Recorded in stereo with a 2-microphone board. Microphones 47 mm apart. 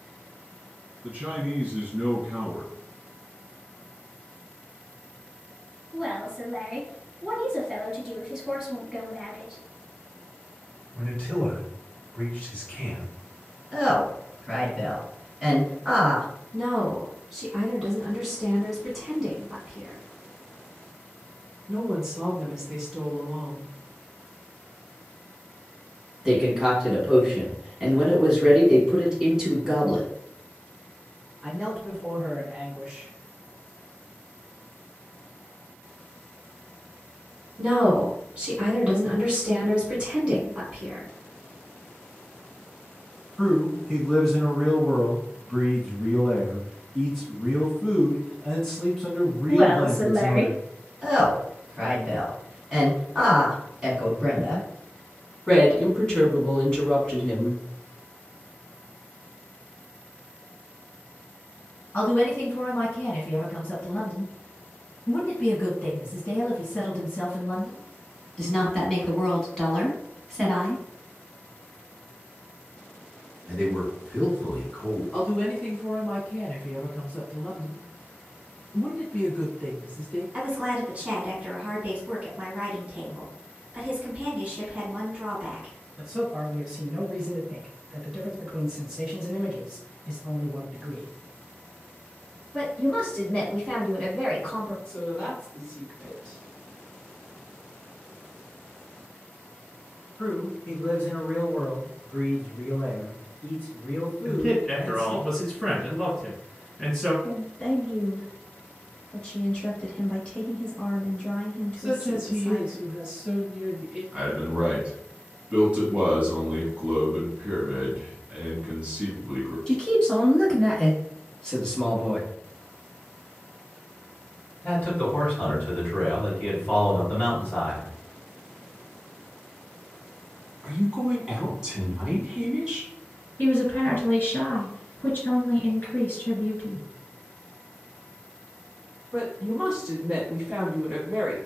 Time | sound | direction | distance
1.0 | a man speaking | 35° right (ahead or behind) | 1.7 m
5.9 | a woman speaking | 15° right (ahead or behind) | 1.5 m
10.9 | a man speaking | 25° left (ahead or behind) | 1.7 m
13.7 | a woman speaking | 10° right (ahead or behind) | 1.6 m
16.5 | a woman speaking | 5° right (ahead or behind) | 1.2 m
21.7 | a woman speaking | 10° right (ahead or behind) | 1.1 m
26.2 | a man speaking | 15° right (ahead or behind) | 1.1 m
31.4 | a man speaking | 5° left (ahead or behind) | 1.9 m
37.6 | a woman speaking | 25° right (ahead or behind) | 1.6 m
43.4 | a man speaking | 5° left (ahead or behind) | 2.0 m
49.5 | a woman speaking | 10° left (ahead or behind) | 1.9 m
51.0 | a woman speaking | 10° right (ahead or behind) | 1.8 m
55.5 | a woman speaking | 20° left (ahead or behind) | 1.7 m
61.9 | a woman speaking | 45° left (ahead or behind) | 1.7 m
68.4 | a woman speaking | 10° left (ahead or behind) | 1.0 m
73.5 | a man speaking | 30° left (ahead or behind) | 1.9 m
75.1 | a woman speaking | 30° left (ahead or behind) | 1.5 m
80.3 | a woman speaking | 30° right (ahead or behind) | 1.7 m
86.0 | a man speaking | 10° right (ahead or behind) | 1.3 m
92.5 | a woman speaking | 25° left (ahead or behind) | 1.7 m
94.8 | a woman speaking | 20° left (ahead or behind) | 1.5 m
100.2 | a man speaking | 35° left (ahead or behind) | 1.9 m
104.2 | a man speaking | 5° left (ahead or behind) | 2.0 m
107.2 | a woman speaking | 20° left (ahead or behind) | 1.1 m
111.8 | a woman speaking | 20° right (ahead or behind) | 1.3 m
114.1 | a man speaking | 25° right (ahead or behind) | 1.4 m
119.7 | a man speaking | 20° left (ahead or behind) | 1.0 m
124.6 | a man speaking | 35° left (ahead or behind) | 1.6 m
130.6 | a woman speaking | 15° right (ahead or behind) | 1.3 m
133.4 | a woman speaking | 45° left (ahead or behind) | 1.7 m
139.1 | a woman speaking | 5° right (ahead or behind) | 1.0 m